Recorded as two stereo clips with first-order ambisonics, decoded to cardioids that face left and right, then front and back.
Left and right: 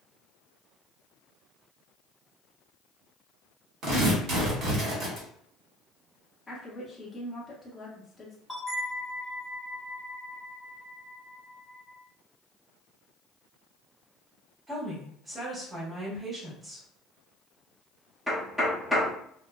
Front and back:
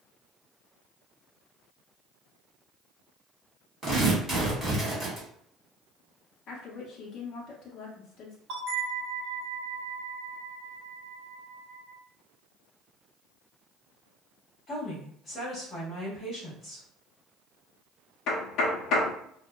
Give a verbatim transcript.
After which he again walked up to Gluck and stood still. Tell me, satisfy my impatience.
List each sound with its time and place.
3.8 s tearing paper: 105° right, 1.5 m
6.5 s a woman speaking: 15° left, 0.7 m
8.5 s a bell: straight behind, 1.2 m
14.7 s a woman speaking: 25° right, 1.0 m
18.3 s knocking: straight ahead, 0.6 m